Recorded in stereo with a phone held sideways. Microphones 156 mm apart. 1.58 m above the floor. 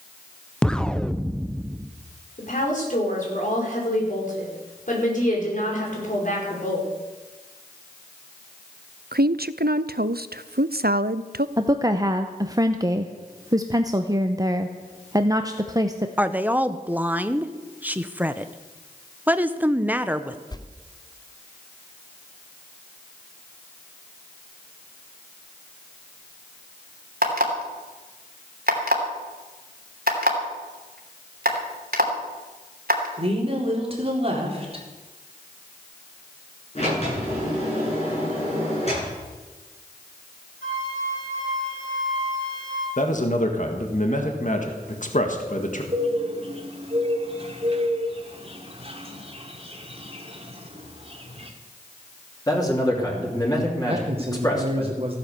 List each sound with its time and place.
0.6 s an explosion: 5° left (ahead or behind), 0.6 m
2.4 s a woman speaking: 55° left (ahead or behind), 5 m
9.1 s a woman speaking: 85° right, 0.5 m
11.6 s a woman speaking: 20° right (ahead or behind), 0.7 m
16.2 s a woman speaking: 10° right (ahead or behind), 0.8 m
20.5 s a whoosh: 25° left (ahead or behind), 0.7 m
27.2 s an alarm clock: 75° right (ahead or behind), 3 m
33.2 s a woman speaking: 40° right (ahead or behind), 4 m
36.8 s a sliding door: 45° left (ahead or behind), 10 m
40.6 s a flute: 60° left (ahead or behind), 4.5 m
43.0 s a man speaking: 55° left (ahead or behind), 1.7 m
45.9 s a bird: 40° right (ahead or behind), 1.9 m
52.5 s a man speaking: 25° left (ahead or behind), 3.5 m
53.9 s a man speaking: 40° right (ahead or behind), 1.6 m